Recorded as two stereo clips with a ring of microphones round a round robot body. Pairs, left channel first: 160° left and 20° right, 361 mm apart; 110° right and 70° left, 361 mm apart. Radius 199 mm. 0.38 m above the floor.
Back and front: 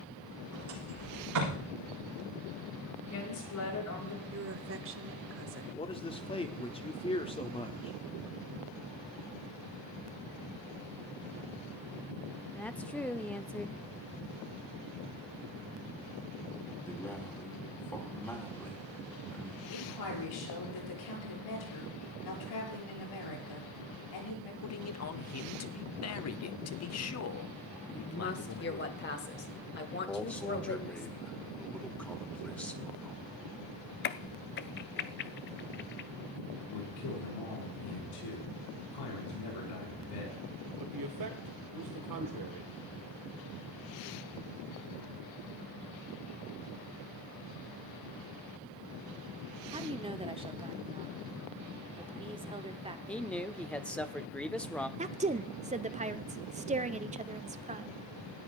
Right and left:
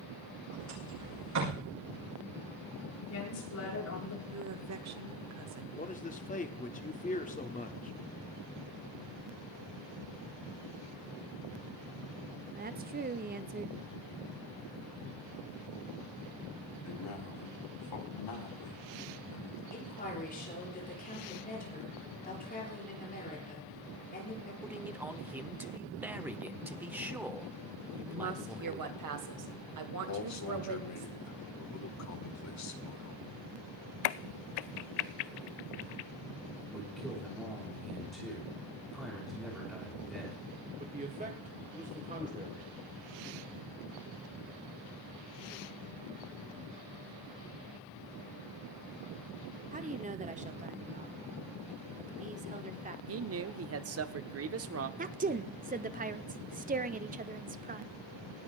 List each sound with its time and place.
0.5 s a sliding door: 20° left, 7.5 m
3.0 s a woman speaking: 160° right, 7 m
4.3 s a woman speaking: 30° left, 1.7 m
5.7 s a man speaking: 145° right, 1.0 m
12.5 s a woman speaking: 75° left, 0.8 m
16.8 s a man speaking: 120° right, 4 m
19.7 s a woman speaking: straight behind, 8 m
24.6 s a man speaking: 150° left, 1.3 m
27.9 s a woman speaking: 100° left, 2.5 m
30.1 s a man speaking: 115° right, 2.0 m
34.0 s a crack: 140° right, 0.5 m
36.6 s a man speaking: 155° left, 5.5 m
40.8 s a man speaking: straight ahead, 1.7 m
49.7 s a woman speaking: 30° left, 1.2 m
53.1 s a man speaking: 70° left, 1.0 m
55.0 s a woman speaking: 25° left, 0.9 m